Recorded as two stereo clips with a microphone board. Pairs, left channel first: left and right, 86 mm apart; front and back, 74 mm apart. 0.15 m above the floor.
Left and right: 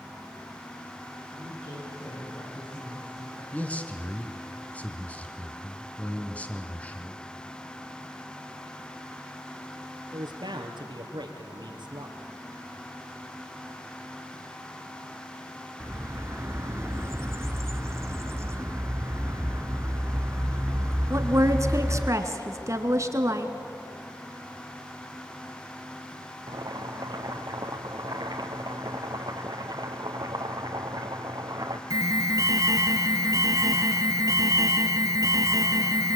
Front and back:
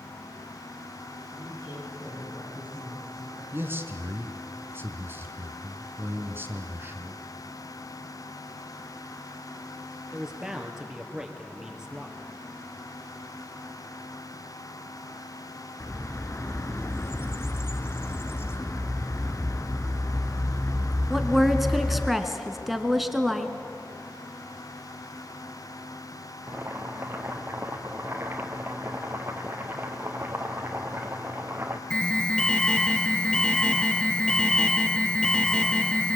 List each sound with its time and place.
1.3 s a woman speaking: 65° left, 7 m
3.5 s a man speaking: 150° left, 2.0 m
10.1 s a man speaking: 95° right, 3 m
15.8 s a bird: 45° right, 1.3 m
21.1 s a woman speaking: 90° right, 1.6 m
26.5 s boiling: 120° right, 1.7 m
31.9 s an alarm: 70° right, 1.8 m